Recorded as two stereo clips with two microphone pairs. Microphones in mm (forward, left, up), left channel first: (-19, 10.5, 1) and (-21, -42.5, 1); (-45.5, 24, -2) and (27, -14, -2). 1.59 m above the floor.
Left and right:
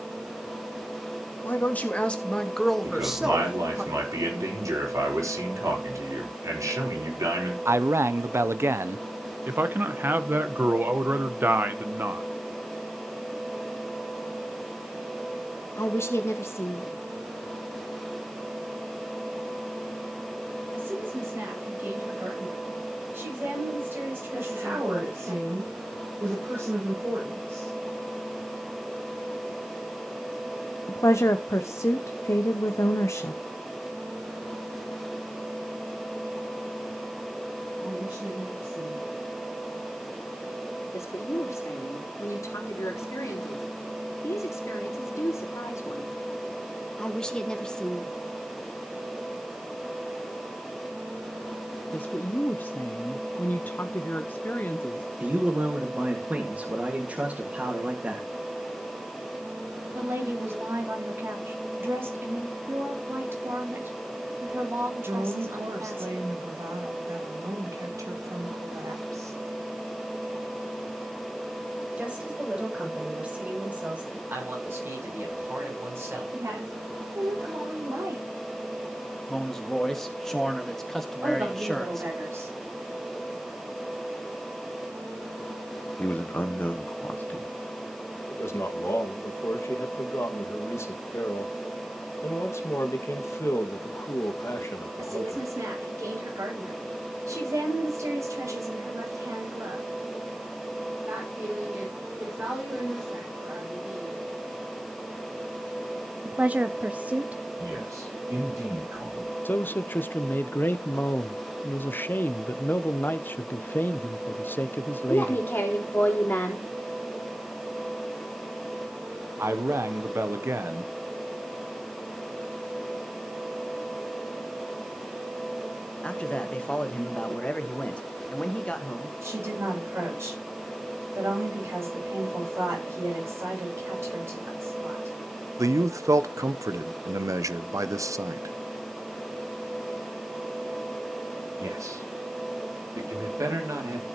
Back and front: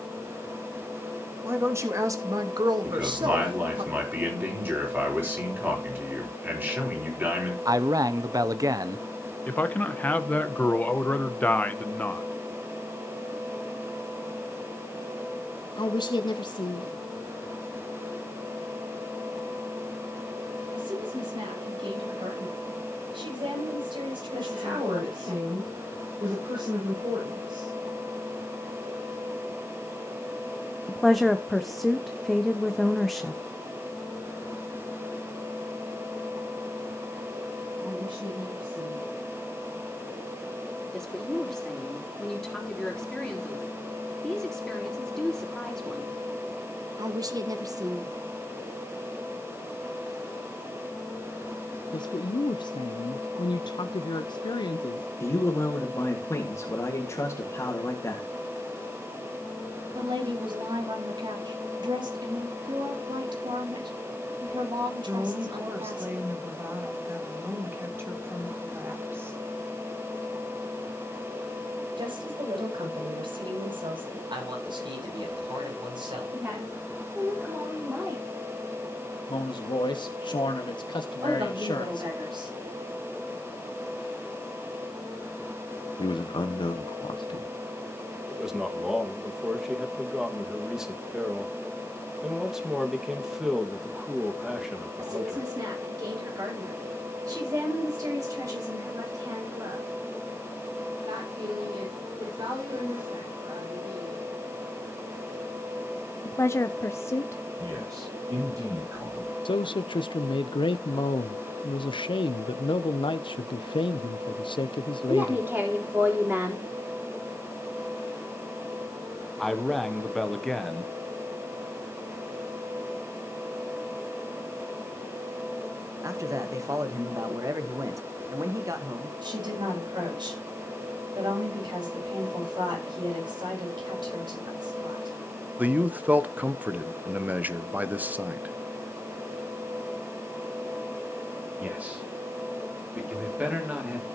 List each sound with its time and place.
1.4 s a woman speaking: 35° left, 1.9 m; by 3.8 s 30° right, 1.6 m
2.8 s a man speaking: 95° right, 5 m
7.7 s a man speaking: 70° right, 0.6 m
9.5 s a man speaking: 140° right, 1.2 m
15.8 s a woman speaking: 125° left, 1.9 m
20.7 s a woman speaking: 45° right, 7 m
24.3 s a woman speaking: 45° right, 6.5 m
30.9 s a woman speaking: 60° left, 0.6 m
37.8 s a woman speaking: 45° right, 8 m
40.9 s a woman speaking: 65° left, 3.5 m
47.0 s a woman speaking: 10° left, 1.4 m
51.9 s a woman speaking: 145° left, 0.6 m
55.2 s a man speaking: 155° right, 1.9 m
60.0 s a woman speaking: 50° right, 3 m
65.1 s a woman speaking: 90° right, 3 m
72.0 s a woman speaking: 25° right, 6.5 m
74.3 s a man speaking: 50° right, 7.5 m
76.3 s a woman speaking: 90° right, 4.5 m
79.3 s a man speaking: 175° left, 1.6 m
81.2 s a woman speaking: 55° right, 6.5 m
86.0 s a man speaking: 145° left, 0.8 m
88.3 s a man speaking: 55° left, 1.8 m
95.0 s a woman speaking: 70° right, 7 m
101.0 s a woman speaking: 50° right, 6 m
106.2 s a woman speaking: 155° right, 0.6 m
107.6 s a man speaking: 75° right, 9.5 m
109.5 s a man speaking: 140° left, 0.7 m
115.1 s a woman speaking: 35° left, 3.5 m
119.4 s a man speaking: 125° right, 0.8 m
126.0 s a man speaking: 20° left, 1.4 m
129.2 s a woman speaking: 55° right, 7.5 m
135.6 s a man speaking: 100° right, 0.7 m
141.6 s a man speaking: 100° right, 2.5 m